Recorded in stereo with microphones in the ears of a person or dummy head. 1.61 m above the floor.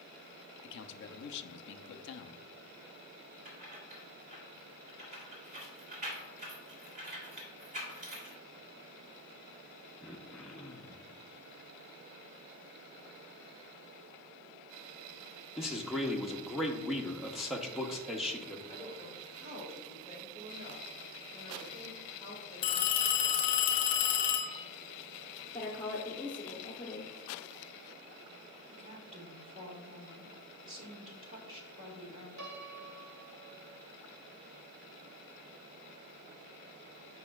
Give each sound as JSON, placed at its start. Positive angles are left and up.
{"t": 0.6, "sound": "a man speaking", "side_deg": 65, "distance_m": 0.7}
{"t": 3.5, "sound": "keys jangling", "side_deg": -40, "distance_m": 1.6}
{"t": 10.0, "sound": "throat clearing", "side_deg": 5, "distance_m": 0.8}
{"t": 15.6, "sound": "a man speaking", "side_deg": 0, "distance_m": 0.8}
{"t": 18.7, "sound": "a woman speaking", "side_deg": -40, "distance_m": 2.5}
{"t": 22.6, "sound": "a phone ringing", "side_deg": 45, "distance_m": 0.7}
{"t": 25.5, "sound": "a woman speaking", "side_deg": 15, "distance_m": 1.0}
{"t": 28.7, "sound": "a woman speaking", "side_deg": -35, "distance_m": 1.9}
{"t": 32.4, "sound": "a piano", "side_deg": -90, "distance_m": 2.5}